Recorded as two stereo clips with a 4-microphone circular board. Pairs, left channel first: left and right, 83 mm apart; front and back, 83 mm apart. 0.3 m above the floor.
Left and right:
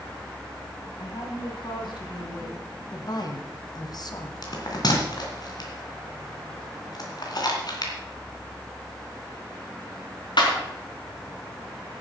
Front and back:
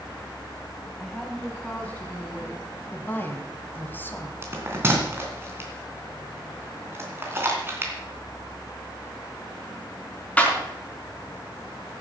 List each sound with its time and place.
1.0 s a woman speaking: 90° left, 3 m; by 2.6 s 60° left, 4 m
2.9 s a woman speaking: 65° left, 2 m
4.4 s a bell: 120° left, 3 m
10.4 s a clap: 70° left, 3.5 m